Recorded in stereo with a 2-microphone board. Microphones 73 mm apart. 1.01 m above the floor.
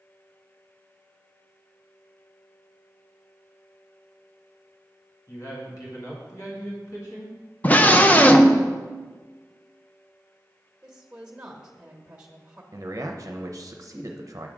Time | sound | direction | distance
5.3 | a man speaking | 50° left (ahead or behind) | 1.8 m
7.6 | a scream | 25° left (ahead or behind) | 0.6 m
10.8 | a woman speaking | 20° right (ahead or behind) | 1.0 m
12.7 | a man speaking | 50° right (ahead or behind) | 0.6 m